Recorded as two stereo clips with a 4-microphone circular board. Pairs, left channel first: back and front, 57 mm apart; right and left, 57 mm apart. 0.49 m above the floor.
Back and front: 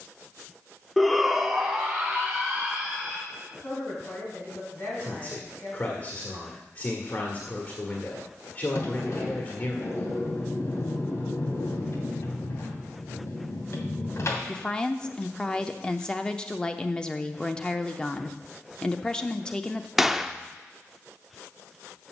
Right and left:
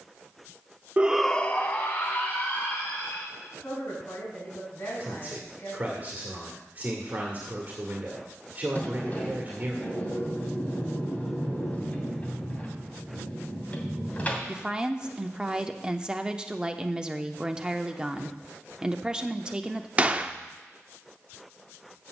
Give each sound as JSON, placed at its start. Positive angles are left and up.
{"t": 1.0, "sound": "a shout", "azimuth_deg": 90, "distance_m": 0.7}
{"t": 3.6, "sound": "a woman speaking", "azimuth_deg": -135, "distance_m": 5.0}
{"t": 5.0, "sound": "a man speaking", "azimuth_deg": 135, "distance_m": 1.5}
{"t": 8.8, "sound": "a sliding door", "azimuth_deg": -150, "distance_m": 2.5}
{"t": 14.5, "sound": "a woman speaking", "azimuth_deg": 130, "distance_m": 0.7}
{"t": 20.0, "sound": "a gunshot", "azimuth_deg": 75, "distance_m": 0.5}